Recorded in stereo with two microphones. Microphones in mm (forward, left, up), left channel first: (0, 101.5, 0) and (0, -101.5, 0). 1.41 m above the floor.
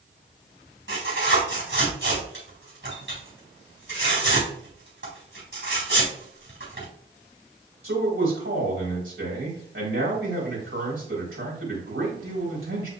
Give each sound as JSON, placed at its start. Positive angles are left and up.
{"t": 0.9, "sound": "tearing paper", "side_deg": -65, "distance_m": 4.0}
{"t": 7.8, "sound": "a man speaking", "side_deg": -85, "distance_m": 4.0}